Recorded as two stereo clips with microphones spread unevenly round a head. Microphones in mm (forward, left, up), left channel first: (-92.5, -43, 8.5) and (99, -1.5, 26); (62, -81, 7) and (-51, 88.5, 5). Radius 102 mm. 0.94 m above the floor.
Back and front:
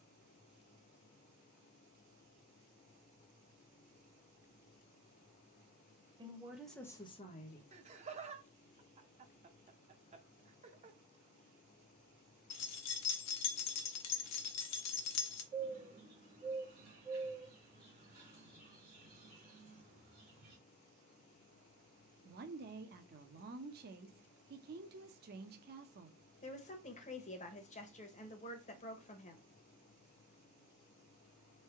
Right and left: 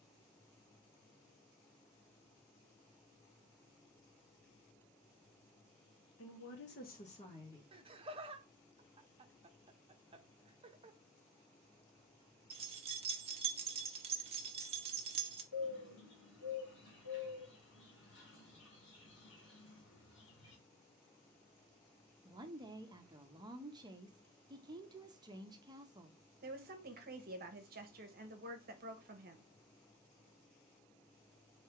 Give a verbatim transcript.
And what is a society? One day, after a long chase, he came to a strange castle. There was something crazy about his gestures and the words that broke from him.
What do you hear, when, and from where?
6.2 s a woman speaking: 55° right, 1.3 m; by 7.6 s 135° right, 1.4 m
7.7 s laughter: 65° left, 0.7 m
12.5 s keys jangling: 175° right, 0.7 m
15.5 s a bird: 30° right, 2.5 m
22.2 s a woman speaking: 55° left, 0.6 m
26.4 s a woman speaking: 155° left, 1.0 m